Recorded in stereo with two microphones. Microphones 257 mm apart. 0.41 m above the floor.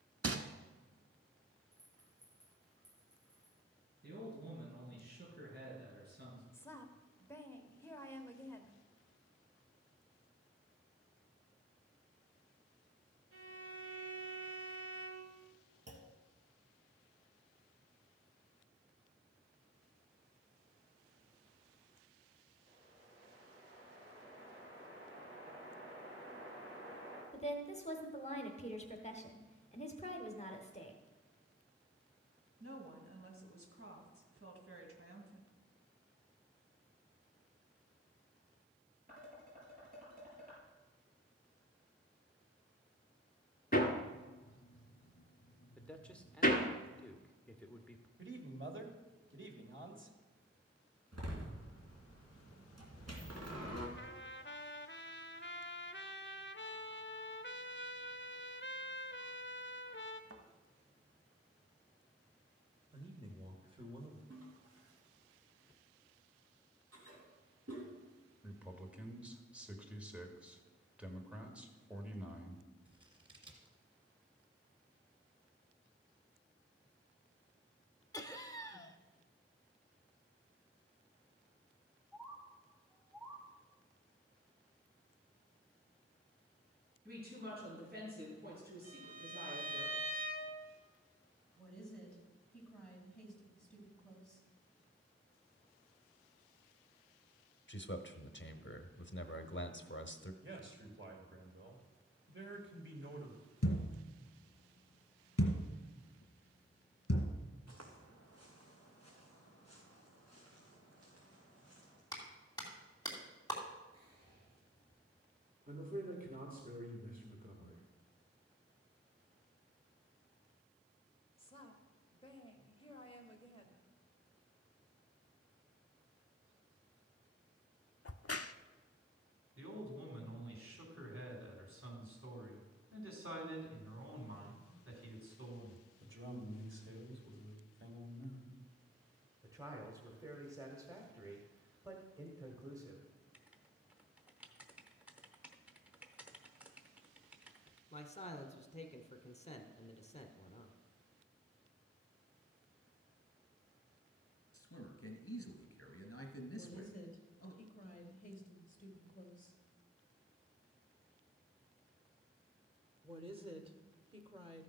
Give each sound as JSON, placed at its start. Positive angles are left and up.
{"t": 0.2, "sound": "crumpling", "side_deg": -65, "distance_m": 1.0}
{"t": 1.7, "sound": "a rattle", "side_deg": -65, "distance_m": 5.5}
{"t": 4.0, "sound": "a man speaking", "side_deg": -40, "distance_m": 5.5}
{"t": 6.5, "sound": "a woman speaking", "side_deg": 10, "distance_m": 1.2}
{"t": 13.3, "sound": "a violin", "side_deg": -55, "distance_m": 1.5}
{"t": 15.9, "sound": "a clunk", "side_deg": -70, "distance_m": 1.6}
{"t": 22.7, "sound": "a whoosh", "side_deg": -50, "distance_m": 3.5}
{"t": 27.3, "sound": "a woman speaking", "side_deg": 25, "distance_m": 1.1}
{"t": 32.6, "sound": "a woman speaking", "side_deg": -60, "distance_m": 2.5}
{"t": 39.1, "sound": "dishes clattering", "side_deg": -35, "distance_m": 5.0}
{"t": 43.7, "sound": "hammering", "side_deg": 35, "distance_m": 1.5}
{"t": 45.8, "sound": "a man speaking", "side_deg": 5, "distance_m": 1.0}
{"t": 48.2, "sound": "a man speaking", "side_deg": -50, "distance_m": 1.6}
{"t": 51.1, "sound": "a door slam", "side_deg": -75, "distance_m": 3.0}
{"t": 54.0, "sound": "a trumpet", "side_deg": 45, "distance_m": 0.6}
{"t": 60.3, "sound": "a thud", "side_deg": -60, "distance_m": 1.5}
{"t": 62.9, "sound": "a man speaking", "side_deg": -20, "distance_m": 1.4}
{"t": 64.3, "sound": "a toilet flushing", "side_deg": -70, "distance_m": 3.0}
{"t": 68.4, "sound": "a man speaking", "side_deg": -5, "distance_m": 1.7}
{"t": 72.8, "sound": "scissors", "side_deg": -20, "distance_m": 1.9}
{"t": 78.1, "sound": "laughter", "side_deg": 15, "distance_m": 0.9}
{"t": 82.1, "sound": "a bird", "side_deg": 0, "distance_m": 1.2}
{"t": 87.0, "sound": "a woman speaking", "side_deg": -40, "distance_m": 4.0}
{"t": 88.8, "sound": "a violin", "side_deg": -70, "distance_m": 4.0}
{"t": 91.6, "sound": "a woman speaking", "side_deg": 5, "distance_m": 3.5}
{"t": 97.7, "sound": "a man speaking", "side_deg": 45, "distance_m": 1.0}
{"t": 100.4, "sound": "a man speaking", "side_deg": -50, "distance_m": 2.0}
{"t": 103.6, "sound": "a thud", "side_deg": 60, "distance_m": 1.8}
{"t": 107.7, "sound": "footsteps", "side_deg": -80, "distance_m": 2.5}
{"t": 112.1, "sound": "a clap", "side_deg": 15, "distance_m": 2.5}
{"t": 113.9, "sound": "whispering", "side_deg": -70, "distance_m": 6.0}
{"t": 115.7, "sound": "a man speaking", "side_deg": -35, "distance_m": 1.5}
{"t": 121.4, "sound": "a woman speaking", "side_deg": 20, "distance_m": 1.6}
{"t": 128.1, "sound": "a crack", "side_deg": 65, "distance_m": 0.5}
{"t": 129.6, "sound": "a man speaking", "side_deg": -55, "distance_m": 3.5}
{"t": 136.0, "sound": "a man speaking", "side_deg": -50, "distance_m": 2.0}
{"t": 139.4, "sound": "a man speaking", "side_deg": -15, "distance_m": 1.5}
{"t": 143.3, "sound": "writing", "side_deg": -5, "distance_m": 0.9}
{"t": 147.9, "sound": "a man speaking", "side_deg": 25, "distance_m": 1.0}
{"t": 154.5, "sound": "a man speaking", "side_deg": 60, "distance_m": 2.0}
{"t": 156.5, "sound": "a woman speaking", "side_deg": 30, "distance_m": 2.0}
{"t": 163.0, "sound": "a woman speaking", "side_deg": -20, "distance_m": 1.1}